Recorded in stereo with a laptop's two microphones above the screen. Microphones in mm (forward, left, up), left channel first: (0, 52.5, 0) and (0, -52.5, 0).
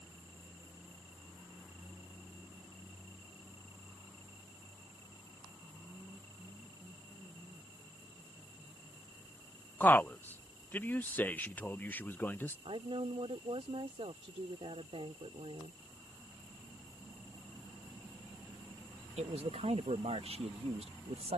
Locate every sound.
5.6 s a woman speaking: 30° right (ahead or behind)
9.8 s a man speaking: 15° left (ahead or behind)
12.7 s a woman speaking: 70° right (ahead or behind)
19.2 s a man speaking: 75° right (ahead or behind)